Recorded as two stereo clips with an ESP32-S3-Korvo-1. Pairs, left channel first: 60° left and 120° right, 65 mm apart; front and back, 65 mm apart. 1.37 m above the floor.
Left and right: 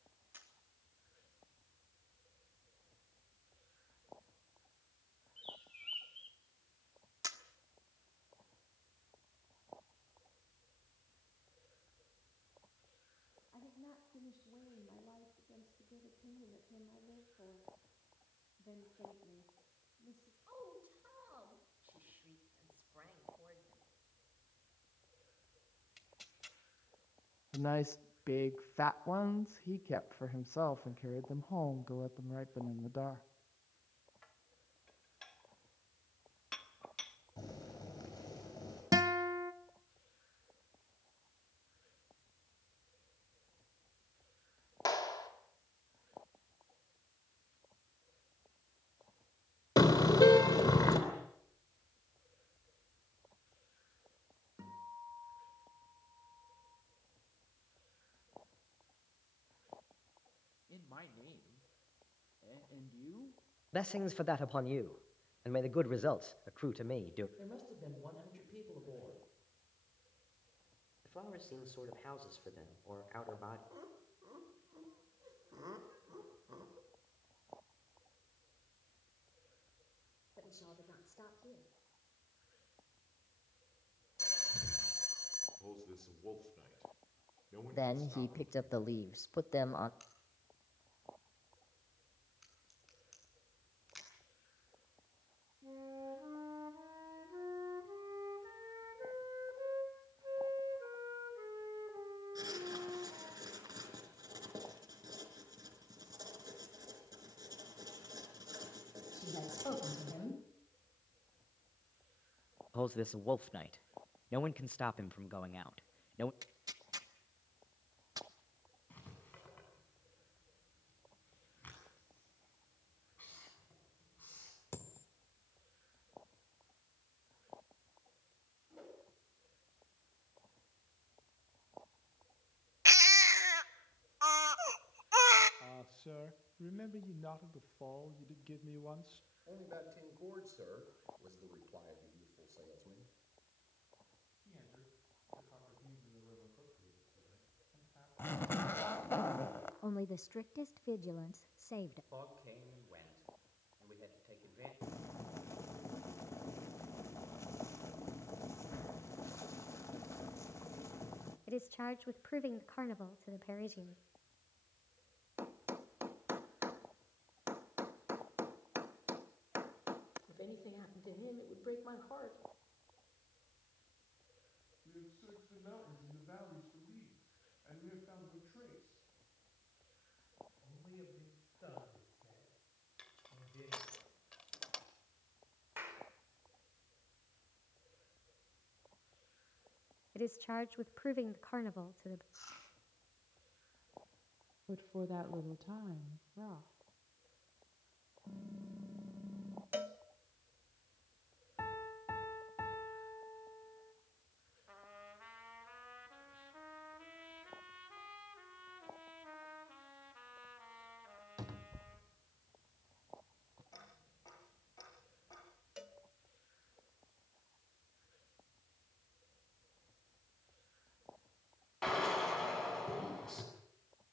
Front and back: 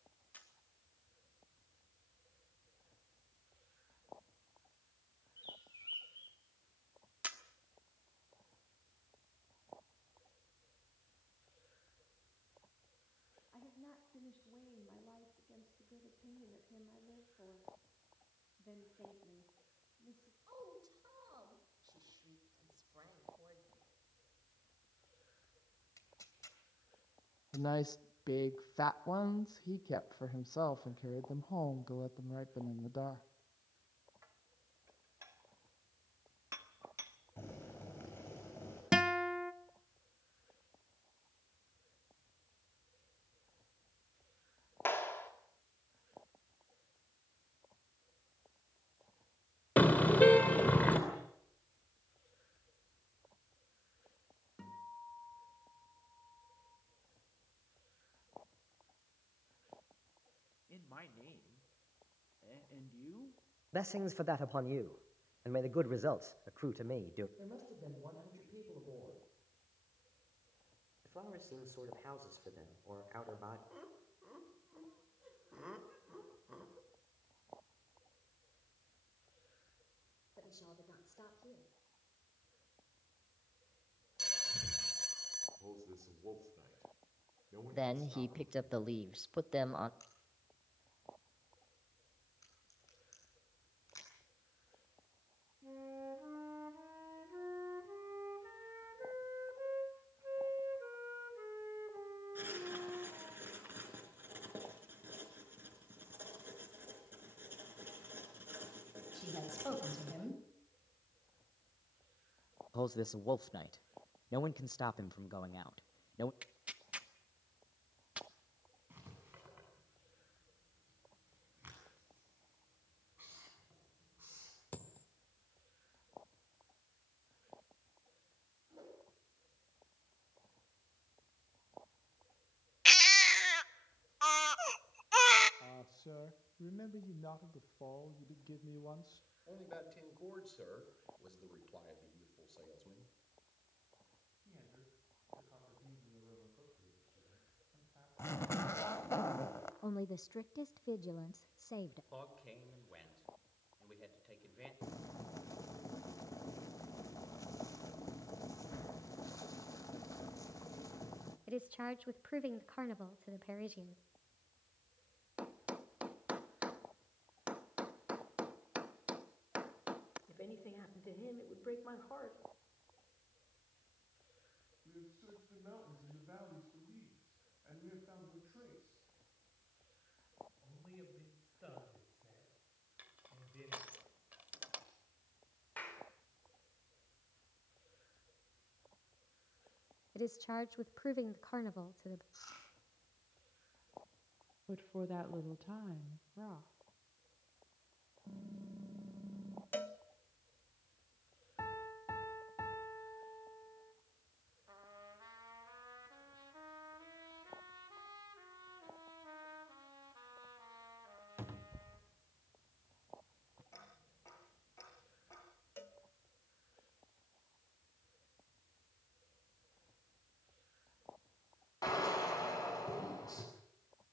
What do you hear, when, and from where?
0.3 s a camera shutter: 65° right, 3.5 m
5.4 s a bird: 20° right, 2 m
7.2 s a camera shutter: 115° right, 1.4 m
13.5 s a woman speaking: 70° left, 3.5 m
20.5 s a woman speaking: 175° left, 5.5 m
26.0 s tearing paper: 30° right, 2.5 m
27.5 s a woman speaking: 10° left, 0.9 m
34.2 s dishes clattering: 140° left, 1.3 m
37.4 s boiling: 55° left, 8.5 m
38.9 s a guitar: 100° right, 1.1 m
44.9 s a clap: 55° left, 2.5 m
49.8 s a car horn: 65° left, 3 m
54.6 s a guitar: 80° right, 3.5 m
60.7 s a man speaking: 50° left, 2 m
63.7 s a man speaking: 135° left, 1.0 m
67.4 s a woman speaking: 145° left, 6.5 m
71.0 s a man speaking: 130° left, 4 m
73.7 s laughter: 105° right, 5.5 m
80.4 s a woman speaking: 25° left, 5 m
84.2 s a bell: 95° left, 3 m
85.6 s a man speaking: 145° left, 4.5 m
87.7 s a man speaking: 100° left, 0.9 m
90.0 s a crack: 30° right, 8.5 m
95.6 s a flute: 130° right, 3.5 m
102.3 s writing: 125° right, 5 m
109.1 s a woman speaking: 90° left, 8 m
112.7 s a man speaking: 10° right, 0.6 m
116.4 s tearing paper: 110° right, 1.0 m
118.9 s writing: 120° left, 10 m
124.7 s a dropped coin: 50° left, 1.2 m
128.7 s a whoosh: 155° left, 8.5 m
132.8 s a baby crying: 85° right, 0.6 m
135.6 s a man speaking: 20° right, 1.4 m
139.5 s a man speaking: 85° right, 5 m
144.4 s a man speaking: 125° left, 8.5 m
148.2 s a zipper: 20° left, 1.6 m
149.8 s a woman speaking: 25° left, 0.5 m
152.1 s a man speaking: 85° right, 5.5 m
154.8 s boiling: 25° left, 0.9 m
161.5 s a woman speaking: 110° left, 1.0 m
165.4 s a thud: 125° right, 0.8 m
170.3 s a man speaking: 55° left, 4 m
174.8 s a man speaking: 120° left, 8 m
180.6 s a man speaking: 95° left, 7 m
183.0 s crushing: 130° left, 1.3 m
185.8 s a clap: 65° right, 5.5 m
190.2 s a woman speaking: 10° left, 0.6 m
192.3 s chewing: 25° left, 9 m
194.7 s a woman speaking: 115° right, 1.0 m
198.3 s typing on a keyboard: straight behind, 1.9 m
199.7 s a cowbell: 60° right, 1.4 m
201.6 s a piano: 25° left, 1.8 m
204.7 s a trumpet: 170° left, 3.5 m
211.4 s a cupboard door: 125° right, 0.7 m
213.7 s ticking: 40° left, 6 m
215.8 s a cowbell: 45° right, 1.5 m
221.8 s a drill: 25° right, 9.5 m